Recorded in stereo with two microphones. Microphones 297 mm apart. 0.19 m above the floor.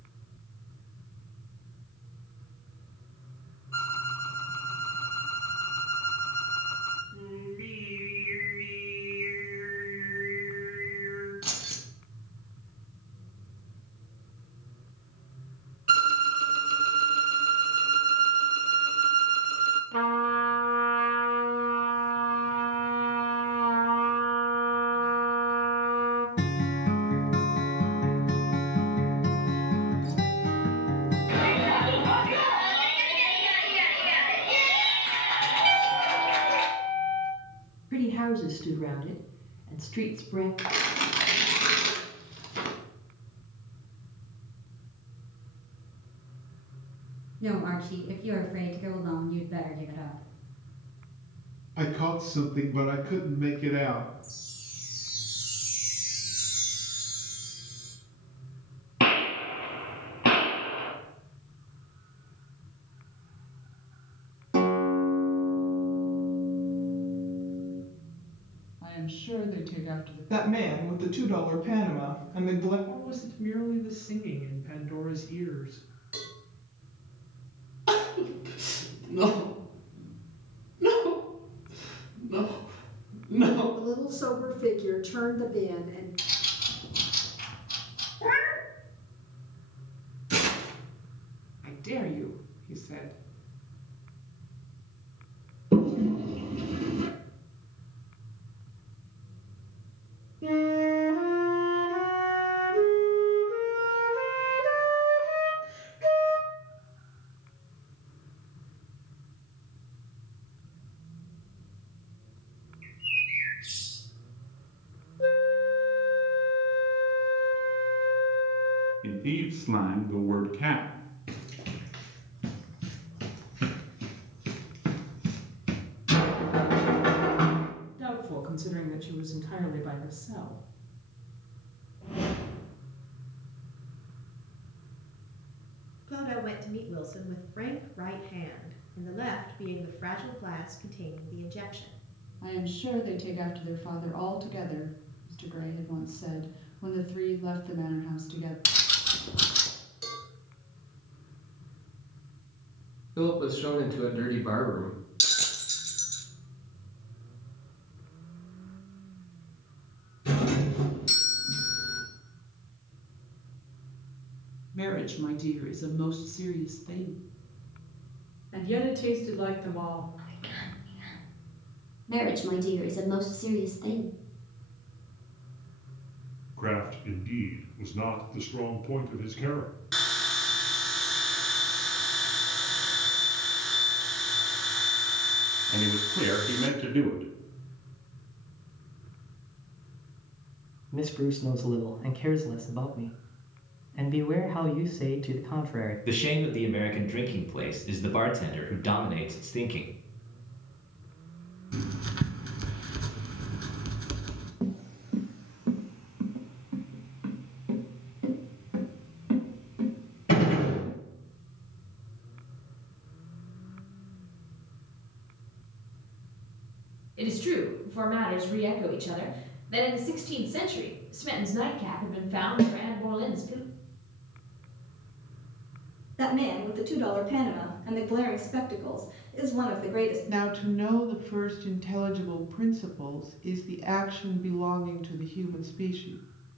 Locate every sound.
3.7 s a violin: 10° left (ahead or behind), 0.5 m
7.1 s singing: 50° right (ahead or behind), 3 m
11.4 s keys jangling: 45° right (ahead or behind), 1.2 m
15.9 s a violin: 25° right (ahead or behind), 0.6 m
19.9 s a trumpet: 55° right (ahead or behind), 0.9 m
26.4 s a guitar: 40° left (ahead or behind), 0.6 m
31.3 s a shout: 40° right (ahead or behind), 2 m
35.6 s a piano: 40° right (ahead or behind), 4 m
37.9 s a woman speaking: 30° left (ahead or behind), 1.1 m
40.6 s tearing paper: 40° right (ahead or behind), 1.2 m
47.4 s a woman speaking: 50° right (ahead or behind), 3 m
51.8 s a man speaking: 35° right (ahead or behind), 1.1 m
54.2 s a chime: 30° left (ahead or behind), 2 m
59.0 s a gunshot: 75° left (ahead or behind), 1.7 m
64.5 s a guitar: 85° right, 3 m
68.8 s a woman speaking: 20° left (ahead or behind), 1.3 m
70.3 s a woman speaking: 30° right (ahead or behind), 1.9 m
72.9 s a woman speaking: 35° left (ahead or behind), 1.9 m
76.1 s a cowbell: 5° right (ahead or behind), 1.9 m
77.9 s crying: 75° right (ahead or behind), 3.5 m
83.7 s a woman speaking: 50° left (ahead or behind), 1.8 m
86.2 s a bird: 30° left (ahead or behind), 1.2 m
88.2 s a cat meowing: 35° left (ahead or behind), 0.8 m
90.3 s tearing paper: 75° right (ahead or behind), 1.1 m
91.6 s a woman speaking: 40° left (ahead or behind), 1.3 m
95.7 s a toilet flushing: 25° right (ahead or behind), 0.6 m
100.4 s a flute: 35° right (ahead or behind), 2.0 m
112.8 s a bird: 70° right (ahead or behind), 2.5 m
115.2 s a flute: 45° left (ahead or behind), 0.8 m
119.0 s a man speaking: 40° right (ahead or behind), 1.4 m
121.3 s running footsteps: 30° right (ahead or behind), 2.5 m; by 125.8 s 80° right, 1.7 m
126.1 s knocking: 50° left (ahead or behind), 1.8 m
128.0 s a woman speaking: 45° right (ahead or behind), 3 m
132.0 s a whoosh: 20° left (ahead or behind), 1.5 m
136.1 s a woman speaking: 35° left (ahead or behind), 1.6 m
142.4 s a woman speaking: 20° left (ahead or behind), 1.5 m
148.7 s a bird: 65° left (ahead or behind), 0.9 m
150.0 s a cowbell: 60° right (ahead or behind), 1.4 m
153.2 s a man speaking: 15° left (ahead or behind), 1.8 m
155.2 s a bell: 25° left (ahead or behind), 0.9 m
160.2 s a doorbell: 60° left (ahead or behind), 4 m
164.7 s a woman speaking: 45° left (ahead or behind), 1.6 m
168.5 s a woman speaking: 50° left (ahead or behind), 3 m
170.2 s whispering: 50° right (ahead or behind), 2.5 m
172.1 s a woman speaking: 15° left (ahead or behind), 1.9 m
176.6 s a man speaking: 35° left (ahead or behind), 1.5 m
179.9 s a bell: centre (ahead or behind), 0.8 m
185.7 s a man speaking: 25° right (ahead or behind), 1.3 m
190.9 s a man speaking: 5° left (ahead or behind), 1.1 m
196.1 s a man speaking: 25° left (ahead or behind), 1.4 m
201.7 s writing: 50° right (ahead or behind), 0.6 m
204.6 s footsteps: 15° right (ahead or behind), 0.6 m; by 211.0 s 80° right, 3 m
210.3 s a gunshot: 55° left (ahead or behind), 4 m
217.2 s a woman speaking: 60° right (ahead or behind), 3 m
222.6 s a snare drum: 35° left (ahead or behind), 2.5 m
226.2 s a woman speaking: 40° right (ahead or behind), 3.5 m
230.3 s a woman speaking: 25° right (ahead or behind), 1.1 m